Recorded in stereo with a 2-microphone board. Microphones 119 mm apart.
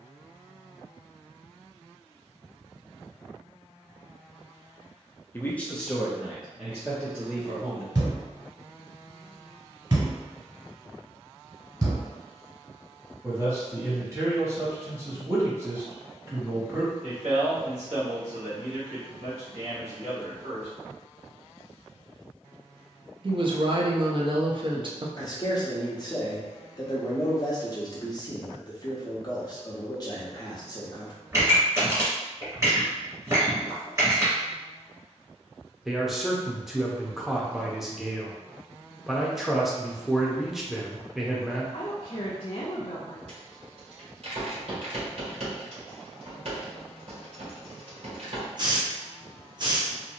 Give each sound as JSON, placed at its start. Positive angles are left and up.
{"t": 5.3, "sound": "a man speaking", "side_deg": 20, "distance_m": 0.6}
{"t": 8.0, "sound": "a thud", "side_deg": -35, "distance_m": 1.4}
{"t": 13.2, "sound": "a man speaking", "side_deg": -25, "distance_m": 1.1}
{"t": 17.0, "sound": "a man speaking", "side_deg": -70, "distance_m": 1.6}
{"t": 23.2, "sound": "a woman speaking", "side_deg": -45, "distance_m": 0.6}
{"t": 25.2, "sound": "a man speaking", "side_deg": 35, "distance_m": 1.0}
{"t": 31.3, "sound": "a pop", "side_deg": -25, "distance_m": 1.6}
{"t": 35.9, "sound": "a man speaking", "side_deg": 0, "distance_m": 0.6}
{"t": 41.7, "sound": "a woman speaking", "side_deg": 50, "distance_m": 0.6}
{"t": 43.3, "sound": "a rattle", "side_deg": -65, "distance_m": 1.8}
{"t": 48.6, "sound": "a hiss", "side_deg": -40, "distance_m": 0.7}